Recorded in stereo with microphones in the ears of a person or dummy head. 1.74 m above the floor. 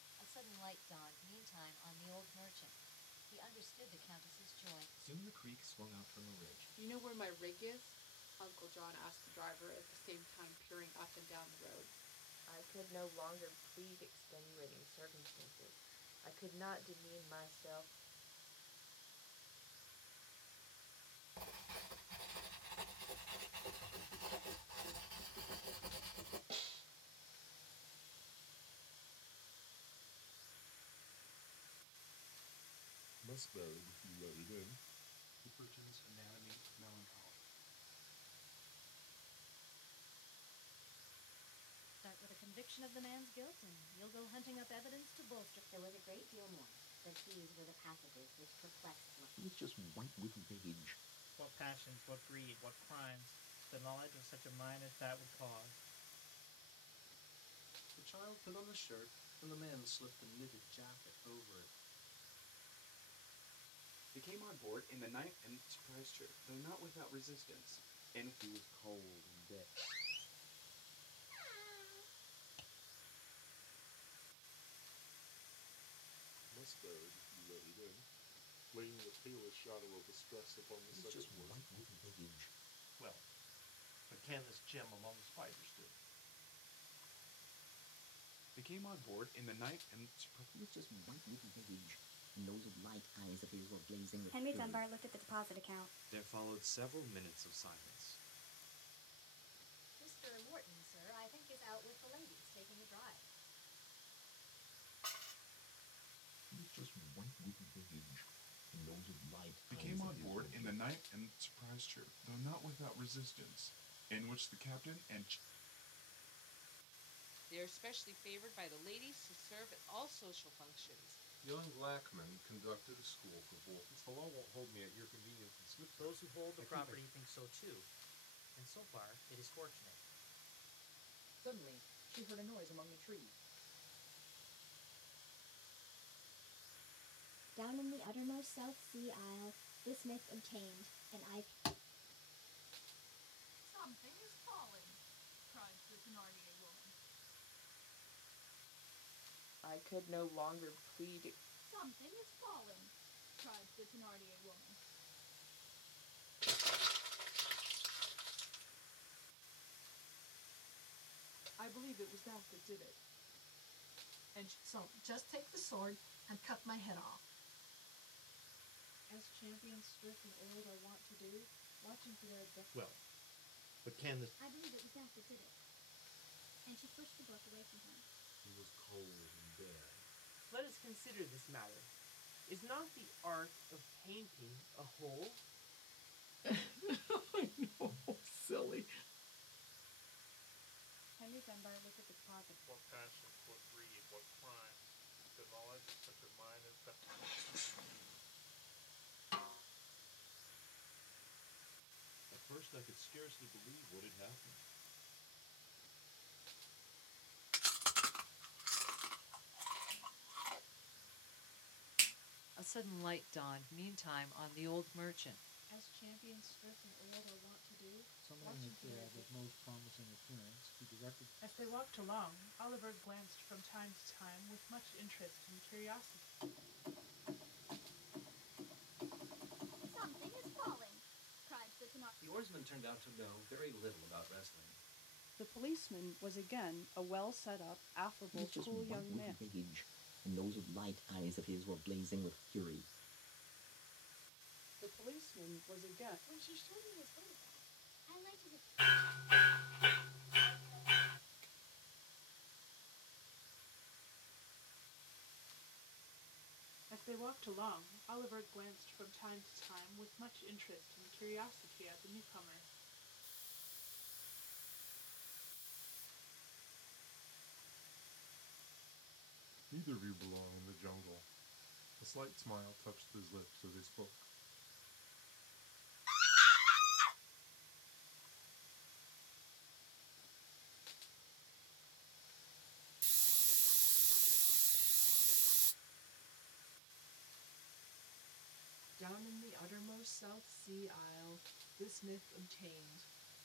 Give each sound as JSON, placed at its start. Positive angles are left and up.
{"t": 0.2, "sound": "a woman speaking", "side_deg": 20, "distance_m": 1.3}
{"t": 5.0, "sound": "a man speaking", "side_deg": -5, "distance_m": 1.3}
{"t": 6.8, "sound": "a woman speaking", "side_deg": 20, "distance_m": 1.1}
{"t": 12.5, "sound": "a woman speaking", "side_deg": 0, "distance_m": 0.9}
{"t": 21.4, "sound": "writing", "side_deg": -40, "distance_m": 1.2}
{"t": 26.5, "sound": "a snare drum", "side_deg": -30, "distance_m": 0.8}
{"t": 33.2, "sound": "a man speaking", "side_deg": 20, "distance_m": 0.6}
{"t": 35.6, "sound": "a man speaking", "side_deg": 70, "distance_m": 1.3}
{"t": 42.0, "sound": "a woman speaking", "side_deg": 40, "distance_m": 0.6}
{"t": 45.7, "sound": "a woman speaking", "side_deg": -30, "distance_m": 0.9}
{"t": 49.4, "sound": "a man speaking", "side_deg": 5, "distance_m": 0.5}
{"t": 51.4, "sound": "a man speaking", "side_deg": 55, "distance_m": 0.5}
{"t": 58.0, "sound": "a man speaking", "side_deg": 35, "distance_m": 1.1}
{"t": 64.1, "sound": "a man speaking", "side_deg": -10, "distance_m": 1.0}
{"t": 68.4, "sound": "a man speaking", "side_deg": 10, "distance_m": 0.6}
{"t": 69.8, "sound": "a squeak", "side_deg": 15, "distance_m": 0.6}
{"t": 72.6, "sound": "tapping", "side_deg": 75, "distance_m": 1.2}
{"t": 76.5, "sound": "a man speaking", "side_deg": 20, "distance_m": 1.0}
{"t": 80.9, "sound": "a man speaking", "side_deg": 85, "distance_m": 1.3}
{"t": 83.0, "sound": "a man speaking", "side_deg": -5, "distance_m": 1.2}
{"t": 88.6, "sound": "a man speaking", "side_deg": 30, "distance_m": 0.6}
{"t": 90.5, "sound": "a man speaking", "side_deg": -55, "distance_m": 0.6}
{"t": 94.3, "sound": "a woman speaking", "side_deg": -25, "distance_m": 0.6}
{"t": 96.1, "sound": "a man speaking", "side_deg": -75, "distance_m": 0.7}
{"t": 100.0, "sound": "a woman speaking", "side_deg": 70, "distance_m": 1.4}
{"t": 105.0, "sound": "dishes clattering", "side_deg": 5, "distance_m": 0.8}
{"t": 106.5, "sound": "a man speaking", "side_deg": 45, "distance_m": 0.9}
{"t": 109.7, "sound": "a man speaking", "side_deg": -45, "distance_m": 1.0}
{"t": 117.5, "sound": "a woman speaking", "side_deg": 0, "distance_m": 0.6}
{"t": 121.4, "sound": "a man speaking", "side_deg": -65, "distance_m": 1.2}
{"t": 123.9, "sound": "a man speaking", "side_deg": -15, "distance_m": 1.3}
{"t": 126.0, "sound": "a man speaking", "side_deg": 55, "distance_m": 0.7}
{"t": 131.4, "sound": "a man speaking", "side_deg": -50, "distance_m": 0.9}
{"t": 137.6, "sound": "a woman speaking", "side_deg": -20, "distance_m": 0.6}
{"t": 141.7, "sound": "a thud", "side_deg": 30, "distance_m": 1.5}
{"t": 143.7, "sound": "a woman speaking", "side_deg": 65, "distance_m": 1.6}
{"t": 149.6, "sound": "a woman speaking", "side_deg": 20, "distance_m": 0.8}
{"t": 151.7, "sound": "a woman speaking", "side_deg": -55, "distance_m": 0.5}
{"t": 156.4, "sound": "crumpling", "side_deg": -20, "distance_m": 1.4}
{"t": 161.6, "sound": "a woman speaking", "side_deg": 5, "distance_m": 0.8}
{"t": 164.7, "sound": "a woman speaking", "side_deg": -70, "distance_m": 1.3}
{"t": 169.1, "sound": "a woman speaking", "side_deg": 50, "distance_m": 1.0}
{"t": 172.7, "sound": "a man speaking", "side_deg": -45, "distance_m": 0.6}
{"t": 174.4, "sound": "a woman speaking", "side_deg": -45, "distance_m": 0.7}
{"t": 178.4, "sound": "a man speaking", "side_deg": -85, "distance_m": 1.2}
{"t": 180.5, "sound": "a man speaking", "side_deg": -15, "distance_m": 0.8}
{"t": 186.4, "sound": "a giggle", "side_deg": 10, "distance_m": 0.6}
{"t": 191.2, "sound": "a woman speaking", "side_deg": 50, "distance_m": 0.6}
{"t": 192.7, "sound": "a man speaking", "side_deg": -10, "distance_m": 1.1}
{"t": 197.0, "sound": "a sneeze", "side_deg": 75, "distance_m": 0.6}
{"t": 199.3, "sound": "a snare drum", "side_deg": 45, "distance_m": 1.0}
{"t": 202.3, "sound": "a man speaking", "side_deg": 40, "distance_m": 0.8}
{"t": 207.5, "sound": "chewing", "side_deg": -10, "distance_m": 0.8}
{"t": 209.9, "sound": "a clap", "side_deg": -35, "distance_m": 0.6}
{"t": 212.6, "sound": "a woman speaking", "side_deg": 45, "distance_m": 0.5}
{"t": 215.7, "sound": "a woman speaking", "side_deg": 45, "distance_m": 0.8}
{"t": 218.2, "sound": "a man speaking", "side_deg": 15, "distance_m": 0.7}
{"t": 221.4, "sound": "a woman speaking", "side_deg": 65, "distance_m": 1.4}
{"t": 226.4, "sound": "keys jangling", "side_deg": -20, "distance_m": 1.2}
{"t": 229.9, "sound": "a woman speaking", "side_deg": -20, "distance_m": 0.5}
{"t": 232.2, "sound": "a man speaking", "side_deg": -30, "distance_m": 1.0}
{"t": 235.4, "sound": "a woman speaking", "side_deg": 15, "distance_m": 0.6}
{"t": 238.3, "sound": "a man speaking", "side_deg": -35, "distance_m": 0.6}
{"t": 244.8, "sound": "a woman speaking", "side_deg": -15, "distance_m": 1.1}
{"t": 246.3, "sound": "a woman speaking", "side_deg": 50, "distance_m": 1.1}
{"t": 248.8, "sound": "hammering", "side_deg": 30, "distance_m": 1.8}
{"t": 251.4, "sound": "a finger snap", "side_deg": -25, "distance_m": 0.6}
{"t": 256.9, "sound": "a woman speaking", "side_deg": -25, "distance_m": 0.9}
{"t": 263.2, "sound": "a hiss", "side_deg": 20, "distance_m": 0.8}
{"t": 269.7, "sound": "a man speaking", "side_deg": -65, "distance_m": 0.5}
{"t": 276.1, "sound": "a scream", "side_deg": 80, "distance_m": 0.5}
{"t": 283.0, "sound": "a hiss", "side_deg": -65, "distance_m": 0.7}
{"t": 289.0, "sound": "a woman speaking", "side_deg": -55, "distance_m": 1.2}